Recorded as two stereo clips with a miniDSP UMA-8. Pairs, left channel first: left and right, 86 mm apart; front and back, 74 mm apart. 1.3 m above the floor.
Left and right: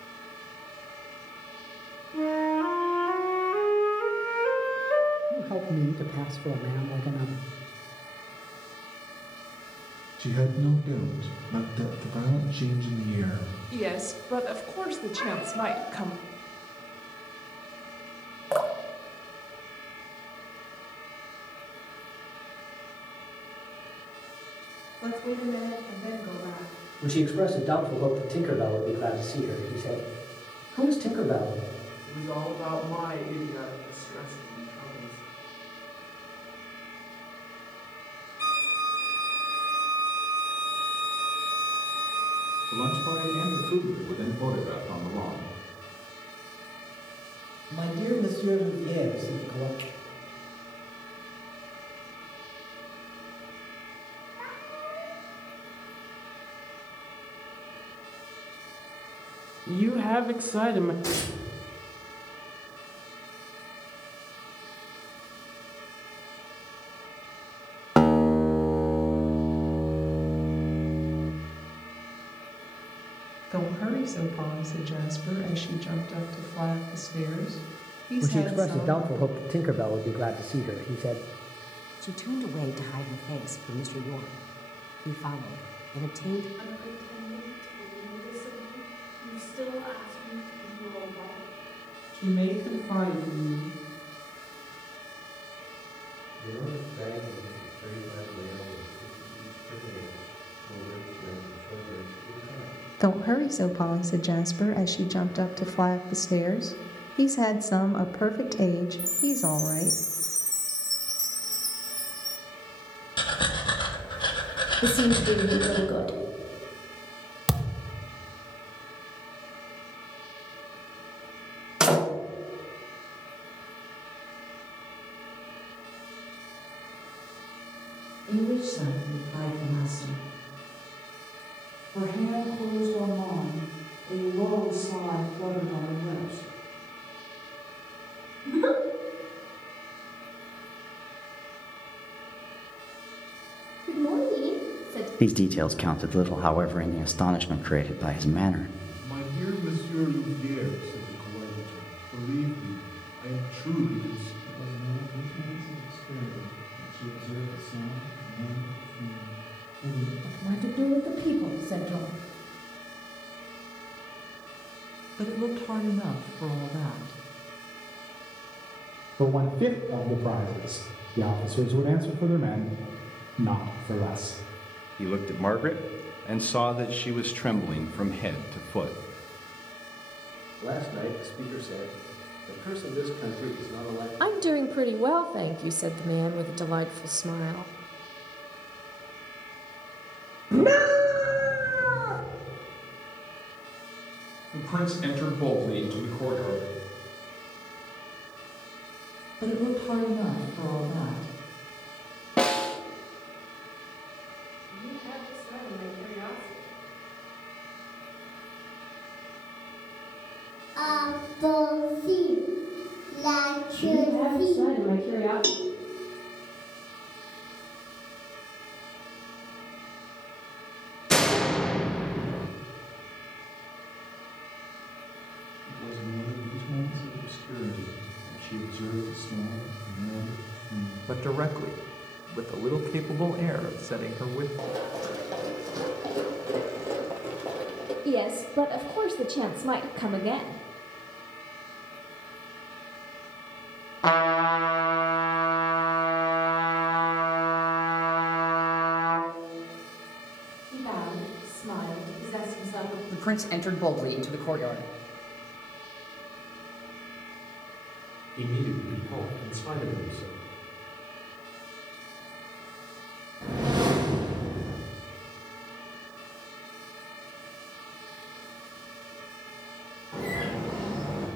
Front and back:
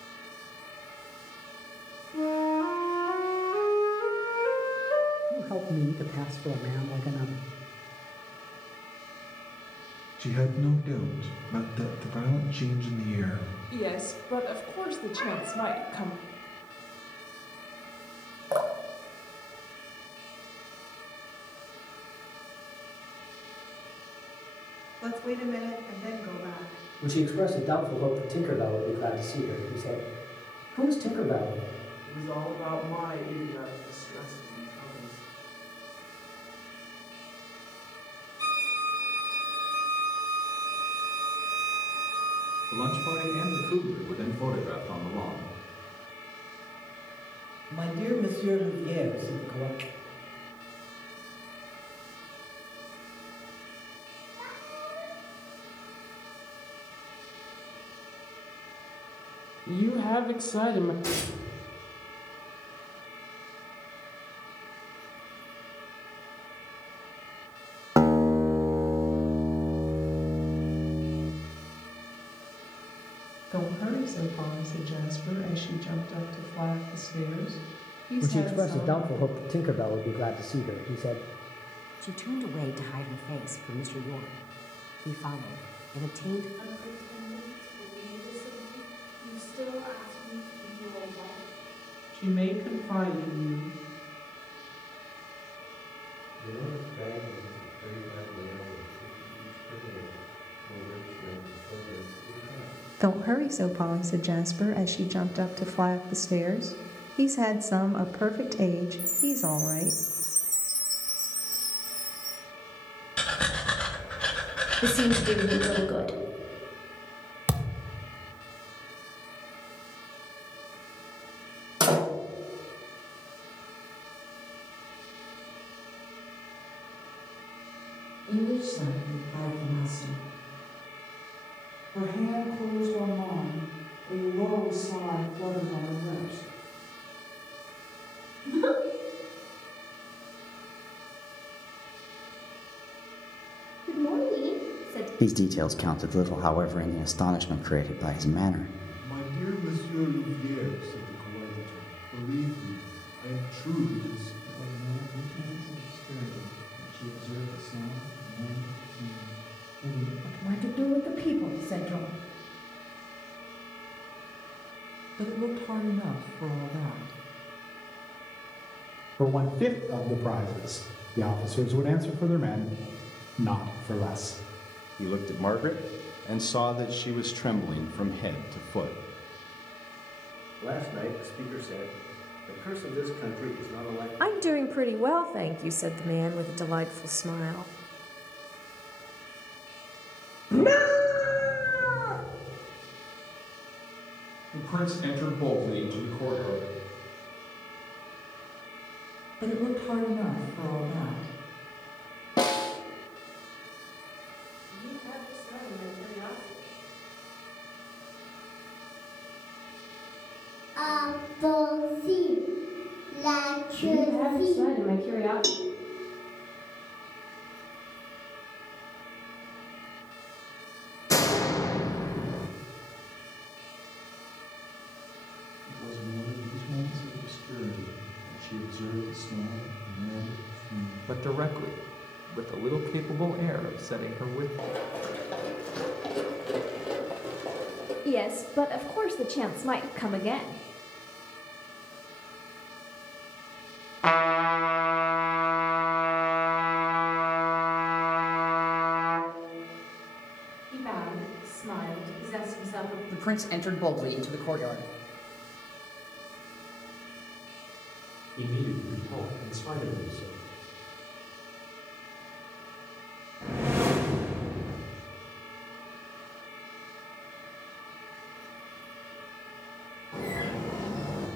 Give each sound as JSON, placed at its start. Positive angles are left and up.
{"t": 2.1, "sound": "a flute", "azimuth_deg": 15, "distance_m": 1.1}
{"t": 5.3, "sound": "a man speaking", "azimuth_deg": -125, "distance_m": 0.8}
{"t": 10.2, "sound": "a man speaking", "azimuth_deg": -70, "distance_m": 0.9}
{"t": 13.7, "sound": "a woman speaking", "azimuth_deg": -5, "distance_m": 1.1}
{"t": 15.1, "sound": "a cat meowing", "azimuth_deg": 35, "distance_m": 4.0}
{"t": 18.5, "sound": "dripping", "azimuth_deg": 175, "distance_m": 0.9}
{"t": 25.0, "sound": "a woman speaking", "azimuth_deg": 95, "distance_m": 3.0}
{"t": 27.0, "sound": "a man speaking", "azimuth_deg": 15, "distance_m": 3.0}
{"t": 32.1, "sound": "a woman speaking", "azimuth_deg": 25, "distance_m": 4.5}
{"t": 38.4, "sound": "a violin", "azimuth_deg": -150, "distance_m": 4.0}
{"t": 42.7, "sound": "a man speaking", "azimuth_deg": -90, "distance_m": 1.6}
{"t": 47.7, "sound": "a man speaking", "azimuth_deg": -115, "distance_m": 2.5}
{"t": 49.8, "sound": "a finger snap", "azimuth_deg": 105, "distance_m": 3.0}
{"t": 54.4, "sound": "a cat meowing", "azimuth_deg": -170, "distance_m": 4.5}
{"t": 59.7, "sound": "a woman speaking", "azimuth_deg": -15, "distance_m": 0.9}
{"t": 61.0, "sound": "tearing paper", "azimuth_deg": 45, "distance_m": 4.0}
{"t": 68.0, "sound": "a guitar", "azimuth_deg": -170, "distance_m": 0.6}
{"t": 73.5, "sound": "a woman speaking", "azimuth_deg": 0, "distance_m": 1.8}
{"t": 78.2, "sound": "a man speaking", "azimuth_deg": -20, "distance_m": 0.5}
{"t": 82.0, "sound": "a woman speaking", "azimuth_deg": 50, "distance_m": 0.8}
{"t": 86.6, "sound": "a woman speaking", "azimuth_deg": -165, "distance_m": 3.5}
{"t": 92.1, "sound": "a woman speaking", "azimuth_deg": 80, "distance_m": 2.0}
{"t": 96.4, "sound": "a man speaking", "azimuth_deg": -30, "distance_m": 4.5}
{"t": 103.0, "sound": "a woman speaking", "azimuth_deg": 135, "distance_m": 0.6}
{"t": 109.0, "sound": "a chime", "azimuth_deg": 175, "distance_m": 1.9}
{"t": 113.2, "sound": "breathing", "azimuth_deg": 75, "distance_m": 1.3}
{"t": 114.8, "sound": "a woman speaking", "azimuth_deg": 85, "distance_m": 1.8}
{"t": 117.5, "sound": "a thud", "azimuth_deg": -175, "distance_m": 0.6}
{"t": 121.8, "sound": "a door slam", "azimuth_deg": -170, "distance_m": 1.4}
{"t": 128.3, "sound": "a woman speaking", "azimuth_deg": -15, "distance_m": 5.0}
{"t": 131.9, "sound": "a woman speaking", "azimuth_deg": 35, "distance_m": 4.0}
{"t": 138.4, "sound": "a giggle", "azimuth_deg": -145, "distance_m": 3.5}
{"t": 143.9, "sound": "a woman speaking", "azimuth_deg": -45, "distance_m": 1.1}
{"t": 145.2, "sound": "a man speaking", "azimuth_deg": 15, "distance_m": 0.5}
{"t": 149.0, "sound": "a man speaking", "azimuth_deg": -20, "distance_m": 2.0}
{"t": 154.4, "sound": "a man speaking", "azimuth_deg": 65, "distance_m": 2.0}
{"t": 160.2, "sound": "a woman speaking", "azimuth_deg": -60, "distance_m": 1.6}
{"t": 165.2, "sound": "a woman speaking", "azimuth_deg": -175, "distance_m": 0.7}
{"t": 169.2, "sound": "a man speaking", "azimuth_deg": -90, "distance_m": 0.8}
{"t": 175.0, "sound": "a man speaking", "azimuth_deg": 20, "distance_m": 0.7}
{"t": 180.6, "sound": "a man speaking", "azimuth_deg": -120, "distance_m": 1.6}
{"t": 184.2, "sound": "a woman speaking", "azimuth_deg": -125, "distance_m": 0.5}
{"t": 190.5, "sound": "a scream", "azimuth_deg": -45, "distance_m": 1.7}
{"t": 194.5, "sound": "a man speaking", "azimuth_deg": 10, "distance_m": 1.9}
{"t": 199.4, "sound": "a woman speaking", "azimuth_deg": 55, "distance_m": 2.0}
{"t": 202.4, "sound": "a snare drum", "azimuth_deg": 15, "distance_m": 1.2}
{"t": 204.7, "sound": "a woman speaking", "azimuth_deg": 15, "distance_m": 5.0}
{"t": 210.8, "sound": "singing", "azimuth_deg": 55, "distance_m": 3.0}
{"t": 213.8, "sound": "a woman speaking", "azimuth_deg": 65, "distance_m": 2.5}
{"t": 215.4, "sound": "a cowbell", "azimuth_deg": -145, "distance_m": 0.8}
{"t": 221.1, "sound": "a door slam", "azimuth_deg": 10, "distance_m": 0.8}
{"t": 225.7, "sound": "a man speaking", "azimuth_deg": 155, "distance_m": 2.5}
{"t": 231.1, "sound": "a man speaking", "azimuth_deg": -145, "distance_m": 1.0}
{"t": 234.6, "sound": "running footsteps", "azimuth_deg": -50, "distance_m": 2.5}
{"t": 238.1, "sound": "a woman speaking", "azimuth_deg": -70, "distance_m": 0.6}
{"t": 244.0, "sound": "a trumpet", "azimuth_deg": 75, "distance_m": 2.0}
{"t": 250.7, "sound": "a woman speaking", "azimuth_deg": 100, "distance_m": 4.0}
{"t": 253.1, "sound": "a man speaking", "azimuth_deg": 40, "distance_m": 1.0}
{"t": 258.4, "sound": "a man speaking", "azimuth_deg": 30, "distance_m": 2.5}
{"t": 263.4, "sound": "a whoosh", "azimuth_deg": -125, "distance_m": 1.7}
{"t": 270.1, "sound": "a bird", "azimuth_deg": 15, "distance_m": 4.5}